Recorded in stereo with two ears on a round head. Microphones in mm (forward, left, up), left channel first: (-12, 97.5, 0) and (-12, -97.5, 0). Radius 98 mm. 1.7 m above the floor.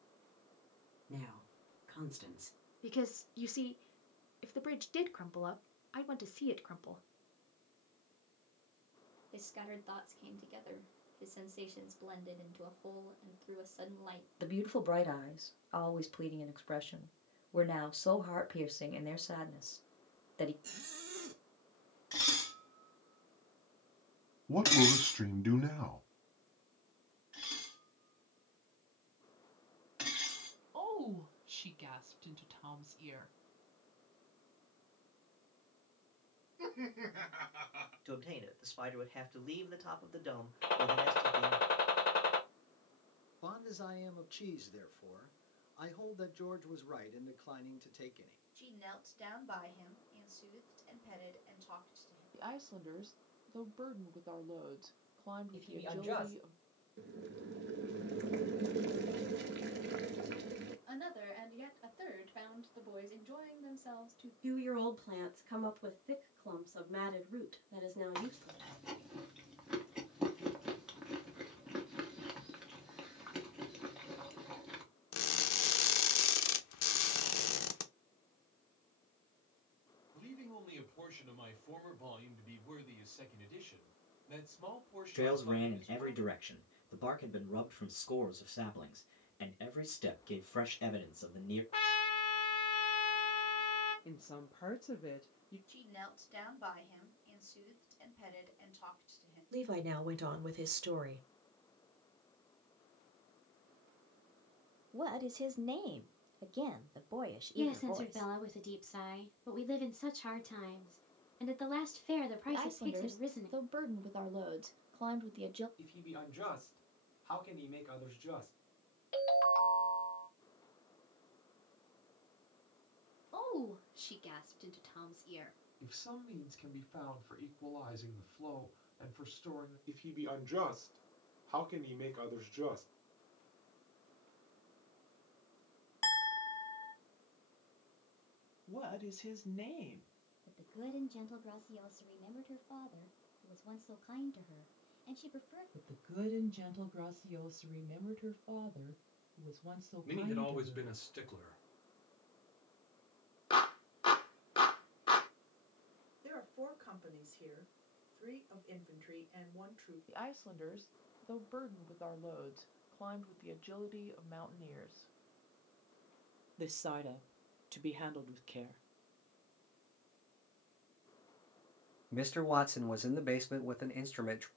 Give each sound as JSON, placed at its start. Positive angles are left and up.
{"t": 1.1, "sound": "a woman speaking", "side_deg": -35, "distance_m": 1.6}
{"t": 2.8, "sound": "a woman speaking", "side_deg": 55, "distance_m": 0.6}
{"t": 9.3, "sound": "a woman speaking", "side_deg": -30, "distance_m": 1.1}
{"t": 14.4, "sound": "a woman speaking", "side_deg": 25, "distance_m": 0.9}
{"t": 20.6, "sound": "a zipper", "side_deg": -45, "distance_m": 0.7}
{"t": 22.1, "sound": "dishes clattering", "side_deg": 15, "distance_m": 1.0}
{"t": 24.5, "sound": "a man speaking", "side_deg": 0, "distance_m": 0.5}
{"t": 27.3, "sound": "dishes clattering", "side_deg": -5, "distance_m": 1.8}
{"t": 30.7, "sound": "a woman speaking", "side_deg": -25, "distance_m": 0.8}
{"t": 36.6, "sound": "laughter", "side_deg": -40, "distance_m": 0.9}
{"t": 38.0, "sound": "a man speaking", "side_deg": -5, "distance_m": 1.5}
{"t": 40.6, "sound": "a gunshot", "side_deg": 40, "distance_m": 0.9}
{"t": 43.4, "sound": "a man speaking", "side_deg": 75, "distance_m": 0.7}
{"t": 48.5, "sound": "a woman speaking", "side_deg": -5, "distance_m": 1.8}
{"t": 52.3, "sound": "a woman speaking", "side_deg": -20, "distance_m": 0.5}
{"t": 55.5, "sound": "a man speaking", "side_deg": 15, "distance_m": 2.0}
{"t": 57.0, "sound": "boiling", "side_deg": -50, "distance_m": 0.5}
{"t": 60.9, "sound": "a woman speaking", "side_deg": -25, "distance_m": 1.5}
{"t": 64.4, "sound": "a woman speaking", "side_deg": -40, "distance_m": 1.6}
{"t": 68.2, "sound": "chewing", "side_deg": -5, "distance_m": 1.0}
{"t": 75.1, "sound": "crushing", "side_deg": 85, "distance_m": 0.5}
{"t": 80.1, "sound": "a man speaking", "side_deg": 10, "distance_m": 2.0}
{"t": 85.1, "sound": "a man speaking", "side_deg": 70, "distance_m": 1.1}
{"t": 91.7, "sound": "a trumpet", "side_deg": 25, "distance_m": 1.4}
{"t": 94.0, "sound": "a woman speaking", "side_deg": 20, "distance_m": 0.6}
{"t": 95.7, "sound": "a woman speaking", "side_deg": 10, "distance_m": 2.0}
{"t": 99.5, "sound": "a woman speaking", "side_deg": -45, "distance_m": 0.6}
{"t": 104.9, "sound": "a woman speaking", "side_deg": -15, "distance_m": 0.5}
{"t": 107.6, "sound": "a woman speaking", "side_deg": 5, "distance_m": 1.6}
{"t": 112.5, "sound": "a woman speaking", "side_deg": -25, "distance_m": 0.6}
{"t": 115.8, "sound": "a man speaking", "side_deg": 20, "distance_m": 2.0}
{"t": 119.1, "sound": "a ringtone", "side_deg": 35, "distance_m": 1.2}
{"t": 123.3, "sound": "a woman speaking", "side_deg": 20, "distance_m": 0.7}
{"t": 125.8, "sound": "a woman speaking", "side_deg": 20, "distance_m": 2.0}
{"t": 129.9, "sound": "a man speaking", "side_deg": -20, "distance_m": 1.1}
{"t": 136.0, "sound": "a clink", "side_deg": 10, "distance_m": 0.8}
{"t": 138.7, "sound": "a woman speaking", "side_deg": 30, "distance_m": 1.1}
{"t": 140.5, "sound": "a woman speaking", "side_deg": 25, "distance_m": 0.7}
{"t": 145.7, "sound": "a woman speaking", "side_deg": -40, "distance_m": 0.7}
{"t": 150.1, "sound": "a man speaking", "side_deg": 30, "distance_m": 1.6}
{"t": 153.5, "sound": "a clap", "side_deg": 25, "distance_m": 0.6}
{"t": 156.2, "sound": "a woman speaking", "side_deg": -25, "distance_m": 1.6}
{"t": 160.1, "sound": "a woman speaking", "side_deg": 10, "distance_m": 0.5}
{"t": 166.6, "sound": "a woman speaking", "side_deg": -30, "distance_m": 0.5}
{"t": 172.1, "sound": "a man speaking", "side_deg": 10, "distance_m": 0.6}